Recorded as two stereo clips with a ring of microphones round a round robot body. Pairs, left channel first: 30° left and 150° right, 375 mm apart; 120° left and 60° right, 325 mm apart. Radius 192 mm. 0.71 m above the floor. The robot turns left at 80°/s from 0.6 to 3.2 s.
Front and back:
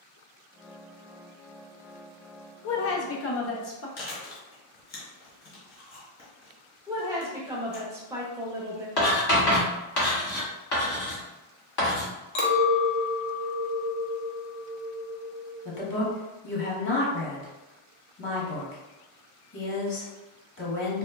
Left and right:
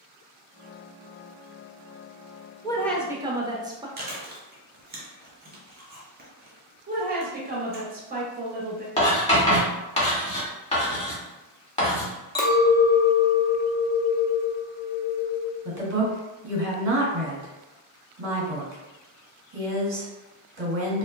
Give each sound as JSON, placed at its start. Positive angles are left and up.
{"t": 2.6, "sound": "a woman speaking", "azimuth_deg": 55, "distance_m": 0.7}
{"t": 4.0, "sound": "chewing", "azimuth_deg": -5, "distance_m": 1.3}
{"t": 6.9, "sound": "a woman speaking", "azimuth_deg": -75, "distance_m": 0.7}
{"t": 9.0, "sound": "writing", "azimuth_deg": 55, "distance_m": 1.6}
{"t": 12.3, "sound": "a clink", "azimuth_deg": 40, "distance_m": 0.8}
{"t": 15.7, "sound": "a woman speaking", "azimuth_deg": -10, "distance_m": 1.2}